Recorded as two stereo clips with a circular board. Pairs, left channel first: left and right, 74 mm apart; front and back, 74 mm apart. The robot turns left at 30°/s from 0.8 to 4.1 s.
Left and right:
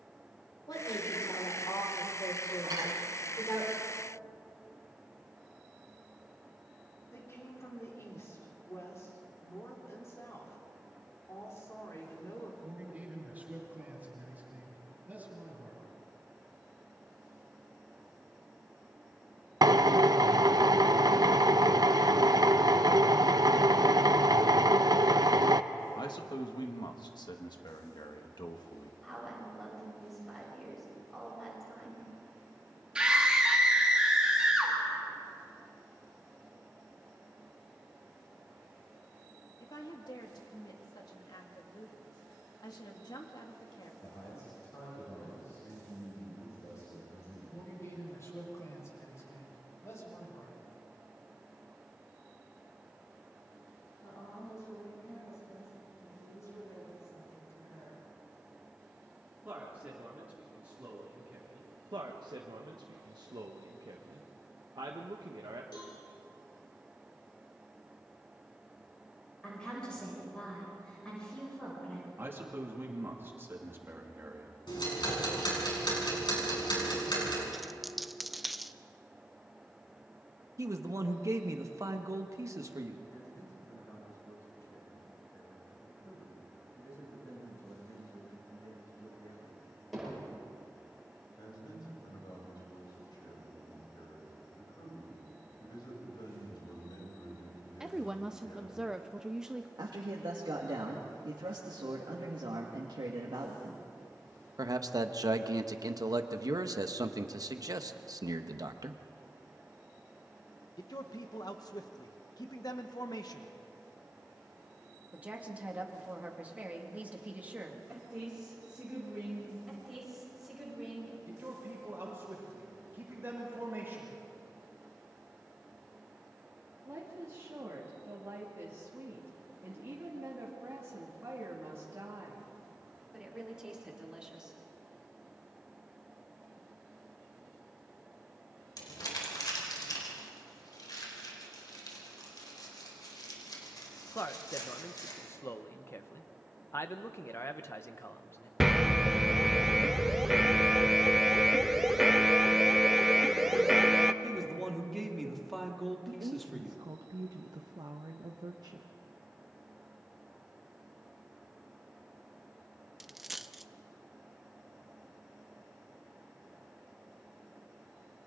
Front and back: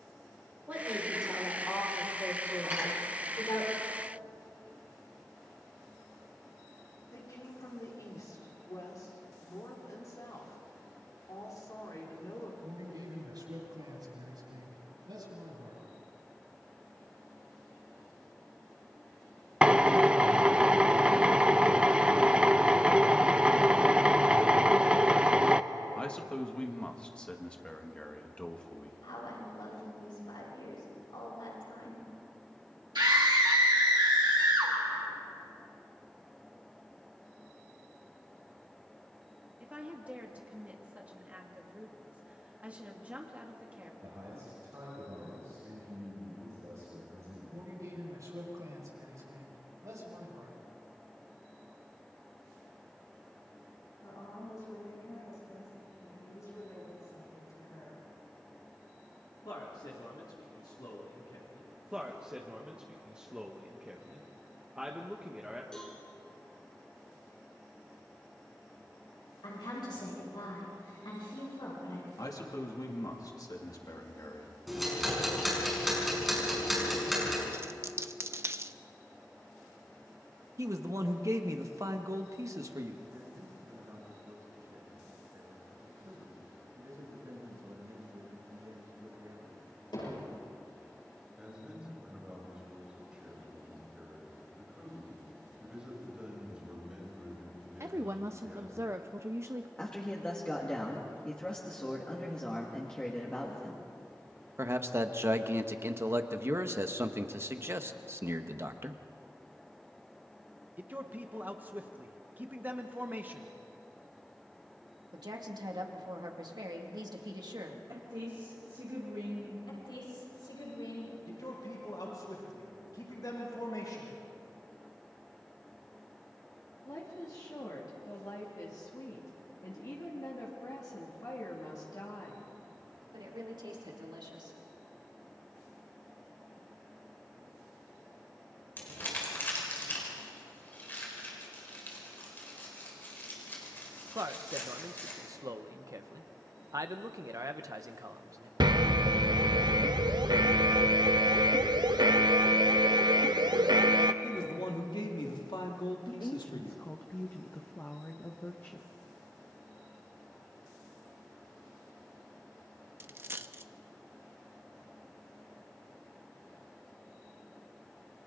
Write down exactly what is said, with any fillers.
What made you tell that awful story to your wife without... They came from the east, west, north, and south. All sorry to know it. Only needing a swift glance in next week. That's my part. I suppose we must, said Miss Berengaria dolefully. How I loved him these five years, all that time. If I had dared to commit such an act of rudeness, I should have jumped out of the carriage. The Heights is time to notice and community is less than unusual. Only needing a swift glance at next week. That's my part. For all his work in her husband, please relate something to her. Clark, said Norman, speaking slowly and carefully. Clark, said Norman, speaking slowly and carefully. I've been looking at our efforts. I'm come to say goodbye and feel for her. I suppose we must, said Miss Berengaria. He was the one who gave me the five gold pieces for you. Everyone must have observed what are usually... After he had thus got down, he thrust the sword under his arm and carried it about with him. Perhaps that gigantic intellect of yours has something to suggest, sneered the doctor. Get your people out swiftly, keeping them in formation. With Jackson tied up before Harper's Ferry, Lee's defeat is sure. At this, Sigurd Ring. At this, Sigurd Ring. Get your people out swiftly, keeping them in formation. Life is short, though life is sweet, and even men of brass and fire must die. But it really tasted delicious. Clark, said Norman, speaking slowly and carefully. I've been looking at our advertising columns. He was the one who gave me the five gold pieces for you. It's called beauty, the flowering of virtue.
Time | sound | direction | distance
0.7 | a woman speaking | 110° left | 5.5 m
2.6 | cutlery clinking | 120° right | 5.5 m
7.1 | a woman speaking | 40° left | 4 m
12.6 | a man speaking | 160° right | 9 m
19.6 | a drill | 105° right | 0.5 m
26.0 | a man speaking | 75° left | 1.6 m
29.0 | a woman speaking | straight ahead | 7.5 m
33.0 | a scream | 165° right | 1.7 m
39.6 | a woman speaking | 110° left | 2.5 m
44.0 | a man speaking | 135° left | 5.5 m
47.5 | a man speaking | 140° left | 5.5 m
54.0 | a woman speaking | 45° left | 9 m
59.5 | a man speaking | 25° right | 2.5 m
61.9 | a man speaking | 100° right | 1.3 m
65.7 | a cowbell | 80° left | 4.5 m
69.4 | a woman speaking | 10° left | 6.5 m
72.2 | a man speaking | 35° right | 2.5 m
74.7 | ticking | 90° left | 6.5 m
77.5 | a dropped coin | straight behind | 0.6 m
80.6 | a man speaking | 135° right | 1.5 m
83.1 | a man speaking | 135° left | 9 m
89.9 | hammering | straight ahead | 9.5 m
91.4 | a man speaking | 105° left | 8 m
97.8 | a woman speaking | 165° right | 0.6 m
99.8 | a man speaking | 75° right | 2.0 m
104.6 | a man speaking | 125° right | 1.0 m
110.8 | a man speaking | 115° left | 1.1 m
115.1 | a woman speaking | 160° right | 2.5 m
117.9 | a woman speaking | 165° right | 3 m
119.7 | a woman speaking | 5° right | 7 m
121.3 | a man speaking | 30° right | 5.5 m
126.8 | a woman speaking | 35° right | 2.5 m
133.1 | a woman speaking | 170° right | 4 m
138.8 | crumpling | 65° left | 4.5 m
144.2 | a man speaking | 140° left | 1.0 m
148.6 | an alarm | 175° right | 0.6 m
154.2 | a man speaking | straight ahead | 2 m
156.1 | a woman speaking | 65° right | 0.8 m
163.0 | a dropped coin | 175° right | 0.6 m